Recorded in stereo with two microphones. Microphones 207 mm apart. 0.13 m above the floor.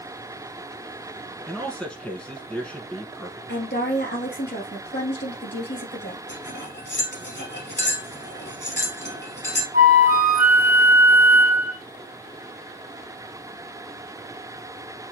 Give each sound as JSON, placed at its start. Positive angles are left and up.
{"t": 1.5, "sound": "a man speaking", "side_deg": 5, "distance_m": 1.4}
{"t": 3.5, "sound": "a woman speaking", "side_deg": 60, "distance_m": 2.0}
{"t": 6.3, "sound": "cutlery clinking", "side_deg": 65, "distance_m": 1.9}
{"t": 9.7, "sound": "a flute", "side_deg": -45, "distance_m": 1.9}